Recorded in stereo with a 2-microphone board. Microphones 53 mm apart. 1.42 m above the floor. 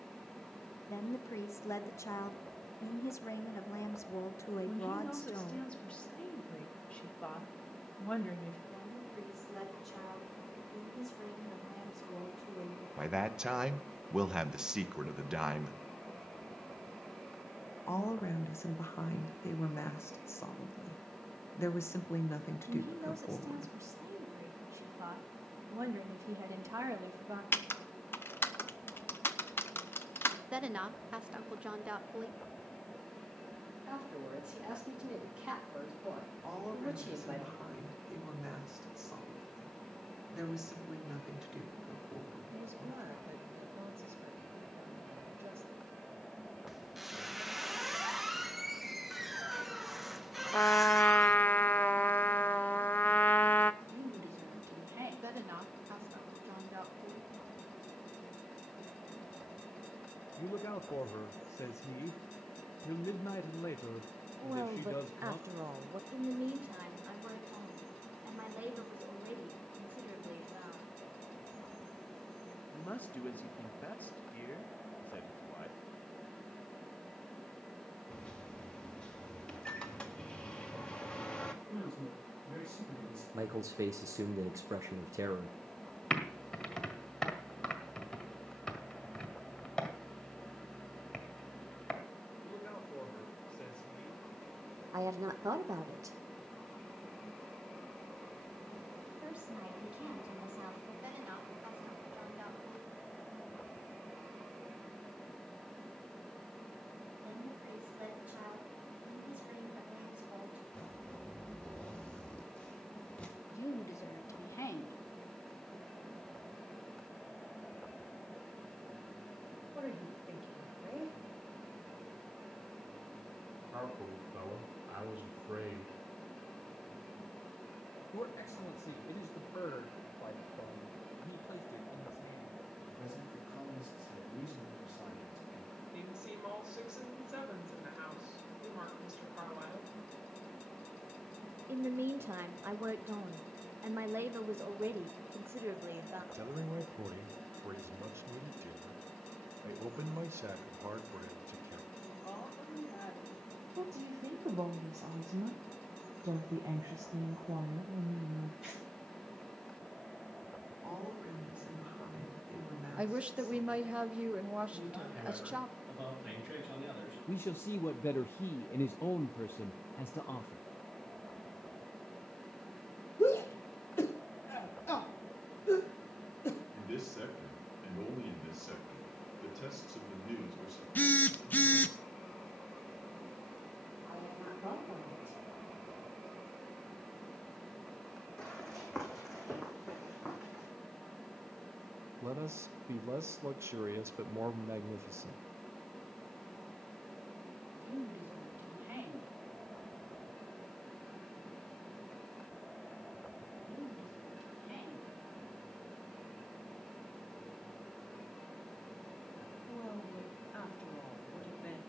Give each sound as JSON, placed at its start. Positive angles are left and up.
{"t": 0.9, "sound": "a woman speaking", "side_deg": 65, "distance_m": 0.9}
{"t": 4.7, "sound": "a woman speaking", "side_deg": 20, "distance_m": 2.0}
{"t": 8.7, "sound": "a woman speaking", "side_deg": 0, "distance_m": 3.5}
{"t": 13.0, "sound": "a man speaking", "side_deg": -15, "distance_m": 1.0}
{"t": 17.9, "sound": "a woman speaking", "side_deg": 55, "distance_m": 1.2}
{"t": 22.7, "sound": "a woman speaking", "side_deg": -70, "distance_m": 1.9}
{"t": 27.5, "sound": "typing on a keyboard", "side_deg": 45, "distance_m": 0.7}
{"t": 30.5, "sound": "a woman speaking", "side_deg": -20, "distance_m": 0.8}
{"t": 33.9, "sound": "a man speaking", "side_deg": -20, "distance_m": 3.5}
{"t": 36.4, "sound": "a woman speaking", "side_deg": -10, "distance_m": 3.5}
{"t": 42.5, "sound": "a woman speaking", "side_deg": -50, "distance_m": 1.9}
{"t": 46.7, "sound": "a squeak", "side_deg": -5, "distance_m": 0.6}
{"t": 50.5, "sound": "a trumpet", "side_deg": 30, "distance_m": 0.6}
{"t": 53.8, "sound": "a woman speaking", "side_deg": -60, "distance_m": 2.5}
{"t": 55.2, "sound": "a woman speaking", "side_deg": -50, "distance_m": 1.7}
{"t": 60.4, "sound": "a man speaking", "side_deg": 60, "distance_m": 0.7}
{"t": 64.4, "sound": "a woman speaking", "side_deg": -60, "distance_m": 0.7}
{"t": 66.1, "sound": "a woman speaking", "side_deg": -30, "distance_m": 2.5}
{"t": 72.7, "sound": "a man speaking", "side_deg": 30, "distance_m": 1.3}
{"t": 78.1, "sound": "a microwave", "side_deg": 20, "distance_m": 1.7}
{"t": 81.6, "sound": "a man speaking", "side_deg": 5, "distance_m": 8.0}
{"t": 83.3, "sound": "a man speaking", "side_deg": -70, "distance_m": 0.9}
{"t": 86.1, "sound": "typing on a keyboard", "side_deg": 15, "distance_m": 1.8}
{"t": 92.4, "sound": "a man speaking", "side_deg": 10, "distance_m": 6.0}
{"t": 94.9, "sound": "a woman speaking", "side_deg": -80, "distance_m": 1.5}
{"t": 99.0, "sound": "a woman speaking", "side_deg": -20, "distance_m": 5.0}
{"t": 101.0, "sound": "a woman speaking", "side_deg": -25, "distance_m": 6.5}
{"t": 107.2, "sound": "a woman speaking", "side_deg": -25, "distance_m": 6.5}
{"t": 110.7, "sound": "a zipper", "side_deg": 20, "distance_m": 3.5}
{"t": 113.5, "sound": "a woman speaking", "side_deg": 70, "distance_m": 1.7}
{"t": 119.8, "sound": "a woman speaking", "side_deg": -5, "distance_m": 5.0}
{"t": 123.7, "sound": "a man speaking", "side_deg": -35, "distance_m": 4.5}
{"t": 128.1, "sound": "a man speaking", "side_deg": 75, "distance_m": 1.2}
{"t": 132.8, "sound": "a man speaking", "side_deg": -10, "distance_m": 9.0}
{"t": 135.9, "sound": "a woman speaking", "side_deg": -15, "distance_m": 5.0}
{"t": 141.7, "sound": "a woman speaking", "side_deg": -50, "distance_m": 1.2}
{"t": 146.3, "sound": "a man speaking", "side_deg": -55, "distance_m": 1.2}
{"t": 152.0, "sound": "a woman speaking", "side_deg": 40, "distance_m": 2.5}
{"t": 153.8, "sound": "a woman speaking", "side_deg": -80, "distance_m": 1.5}
{"t": 158.6, "sound": "tearing paper", "side_deg": -10, "distance_m": 10.0}
{"t": 160.8, "sound": "a woman speaking", "side_deg": -20, "distance_m": 5.0}
{"t": 163.0, "sound": "a woman speaking", "side_deg": -25, "distance_m": 1.1}
{"t": 164.7, "sound": "a man speaking", "side_deg": -10, "distance_m": 10.0}
{"t": 167.3, "sound": "a man speaking", "side_deg": 45, "distance_m": 0.5}
{"t": 173.2, "sound": "a shout", "side_deg": 45, "distance_m": 1.2}
{"t": 176.7, "sound": "a man speaking", "side_deg": -5, "distance_m": 4.0}
{"t": 180.9, "sound": "a phone buzzing", "side_deg": 35, "distance_m": 0.7}
{"t": 184.1, "sound": "a woman speaking", "side_deg": -25, "distance_m": 6.5}
{"t": 188.4, "sound": "running footsteps", "side_deg": 10, "distance_m": 5.5}
{"t": 192.2, "sound": "a man speaking", "side_deg": -55, "distance_m": 0.8}
{"t": 197.7, "sound": "a woman speaking", "side_deg": -35, "distance_m": 6.5}
{"t": 203.6, "sound": "a woman speaking", "side_deg": 0, "distance_m": 8.5}
{"t": 209.6, "sound": "a woman speaking", "side_deg": 25, "distance_m": 2.5}